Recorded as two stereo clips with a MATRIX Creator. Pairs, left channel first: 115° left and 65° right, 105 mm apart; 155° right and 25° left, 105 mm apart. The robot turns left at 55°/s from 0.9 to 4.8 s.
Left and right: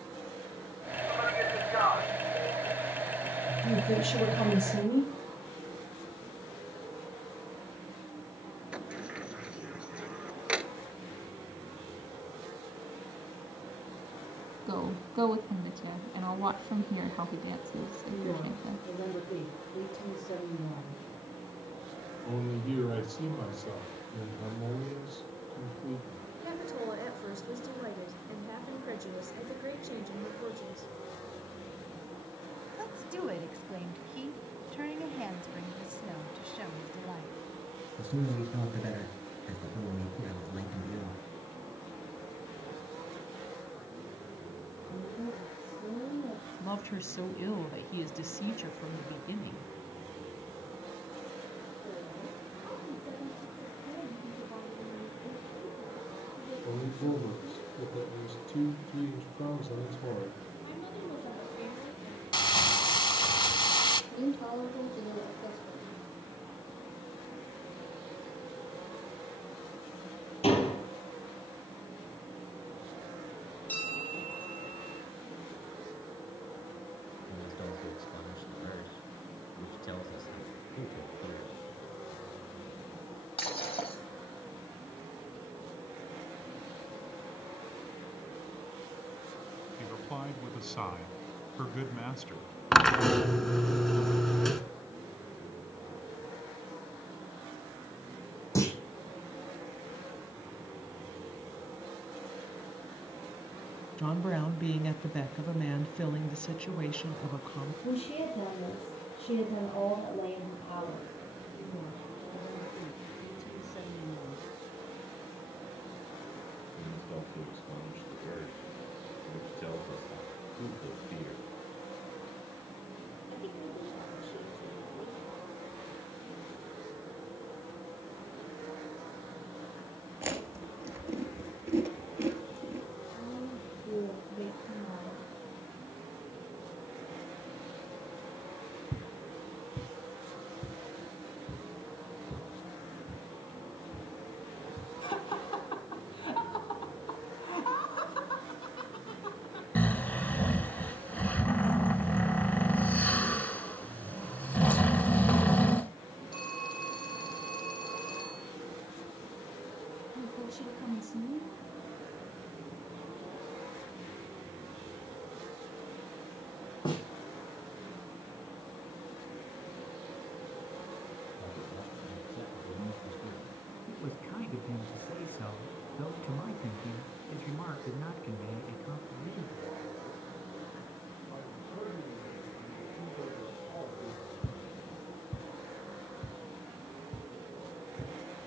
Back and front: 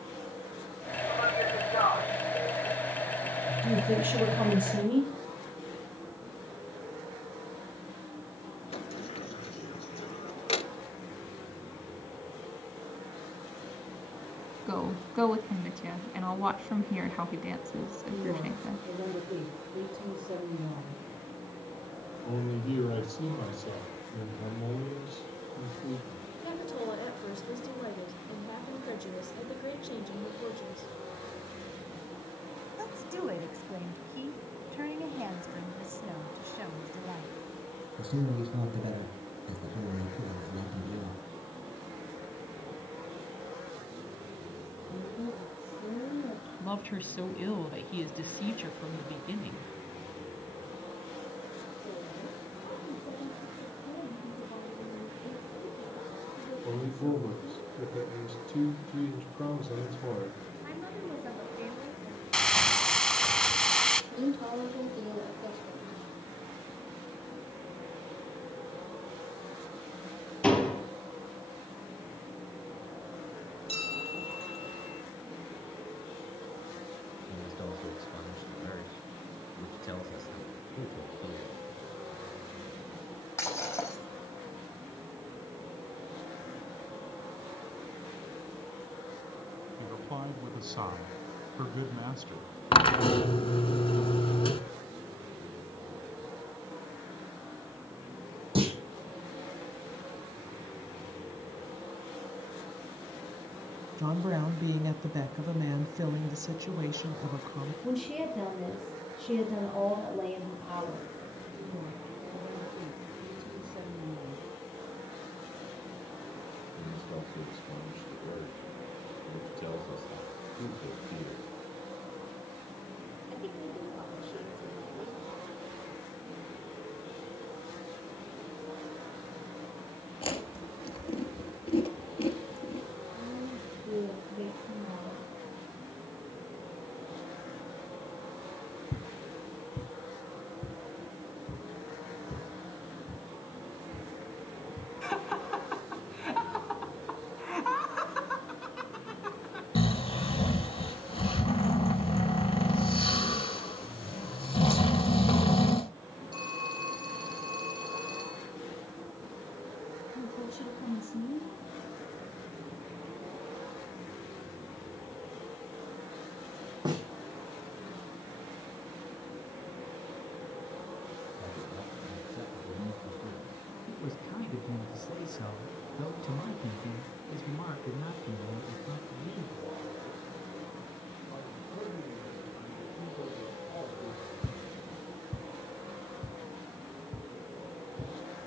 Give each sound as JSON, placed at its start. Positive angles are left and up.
{"t": 1.1, "sound": "a man speaking", "azimuth_deg": -125, "distance_m": 5.0}
{"t": 3.6, "sound": "a woman speaking", "azimuth_deg": 120, "distance_m": 5.0}
{"t": 8.7, "sound": "a sliding door", "azimuth_deg": -145, "distance_m": 0.5}
{"t": 14.7, "sound": "a woman speaking", "azimuth_deg": -55, "distance_m": 1.4}
{"t": 18.1, "sound": "a woman speaking", "azimuth_deg": 60, "distance_m": 9.5}
{"t": 22.2, "sound": "a man speaking", "azimuth_deg": -160, "distance_m": 6.5}
{"t": 26.4, "sound": "a woman speaking", "azimuth_deg": -125, "distance_m": 3.0}
{"t": 32.8, "sound": "a woman speaking", "azimuth_deg": -5, "distance_m": 1.0}
{"t": 38.0, "sound": "a man speaking", "azimuth_deg": 10, "distance_m": 3.5}
{"t": 44.9, "sound": "a woman speaking", "azimuth_deg": 180, "distance_m": 4.5}
{"t": 46.6, "sound": "a woman speaking", "azimuth_deg": 145, "distance_m": 1.3}
{"t": 51.8, "sound": "a woman speaking", "azimuth_deg": -150, "distance_m": 6.0}
{"t": 56.6, "sound": "a man speaking", "azimuth_deg": 120, "distance_m": 5.0}
{"t": 60.6, "sound": "a woman speaking", "azimuth_deg": 90, "distance_m": 3.5}
{"t": 62.3, "sound": "crumpling", "azimuth_deg": 125, "distance_m": 0.6}
{"t": 64.1, "sound": "a woman speaking", "azimuth_deg": 65, "distance_m": 6.5}
{"t": 70.4, "sound": "a door slam", "azimuth_deg": 125, "distance_m": 4.5}
{"t": 73.7, "sound": "a bell", "azimuth_deg": -175, "distance_m": 5.0}
{"t": 77.3, "sound": "a man speaking", "azimuth_deg": 155, "distance_m": 2.5}
{"t": 83.4, "sound": "breaking glass", "azimuth_deg": 140, "distance_m": 6.0}
{"t": 89.8, "sound": "a man speaking", "azimuth_deg": 25, "distance_m": 1.4}
{"t": 92.7, "sound": "a drill", "azimuth_deg": -160, "distance_m": 1.6}
{"t": 98.5, "sound": "a clunk", "azimuth_deg": 50, "distance_m": 3.0}
{"t": 104.0, "sound": "a woman speaking", "azimuth_deg": 40, "distance_m": 1.4}
{"t": 107.8, "sound": "a woman speaking", "azimuth_deg": 110, "distance_m": 5.0}
{"t": 111.6, "sound": "a woman speaking", "azimuth_deg": 60, "distance_m": 3.5}
{"t": 116.8, "sound": "a man speaking", "azimuth_deg": 180, "distance_m": 4.5}
{"t": 123.3, "sound": "a woman speaking", "azimuth_deg": 105, "distance_m": 6.0}
{"t": 130.2, "sound": "chewing", "azimuth_deg": -130, "distance_m": 2.5}
{"t": 133.1, "sound": "a woman speaking", "azimuth_deg": 45, "distance_m": 7.0}
{"t": 138.9, "sound": "footsteps", "azimuth_deg": -135, "distance_m": 0.7}
{"t": 145.0, "sound": "laughter", "azimuth_deg": 120, "distance_m": 2.0}
{"t": 149.8, "sound": "snoring", "azimuth_deg": -175, "distance_m": 0.7}
{"t": 156.3, "sound": "a phone ringing", "azimuth_deg": 65, "distance_m": 4.5}
{"t": 160.1, "sound": "a woman speaking", "azimuth_deg": -155, "distance_m": 9.0}
{"t": 166.8, "sound": "a snare drum", "azimuth_deg": 70, "distance_m": 3.5}
{"t": 171.4, "sound": "a man speaking", "azimuth_deg": 90, "distance_m": 5.5}
{"t": 173.9, "sound": "a man speaking", "azimuth_deg": 180, "distance_m": 2.0}
{"t": 179.1, "sound": "a man speaking", "azimuth_deg": 180, "distance_m": 5.5}
{"t": 184.4, "sound": "footsteps", "azimuth_deg": 115, "distance_m": 0.6}